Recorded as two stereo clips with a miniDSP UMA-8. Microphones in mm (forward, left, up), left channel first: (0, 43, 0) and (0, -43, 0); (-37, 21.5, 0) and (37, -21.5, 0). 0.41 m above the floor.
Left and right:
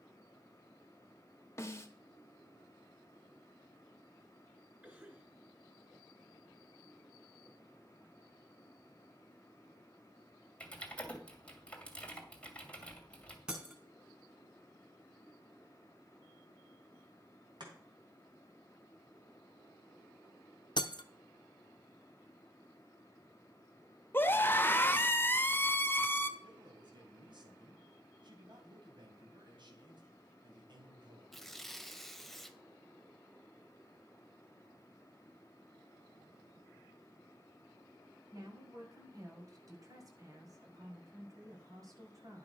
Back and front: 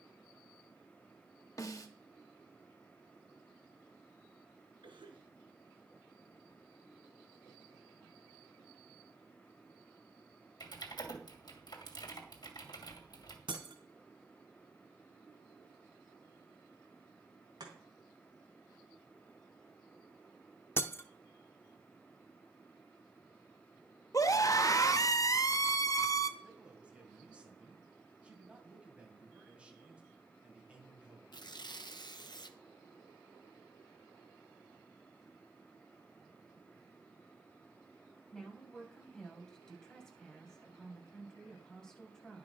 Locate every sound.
1.6 s a snare drum: 130° left, 1.0 m
4.8 s a cough: 20° right, 3.5 m
10.6 s typing on a keyboard: 165° left, 2.5 m
13.5 s breaking glass: 15° right, 2.5 m
17.6 s chopping: 65° right, 3 m
20.8 s breaking glass: 95° left, 0.8 m
24.1 s a scream: 140° left, 1.0 m
26.4 s a man speaking: 105° right, 2 m
31.3 s tearing paper: 175° left, 0.8 m
38.3 s a woman speaking: 130° right, 3 m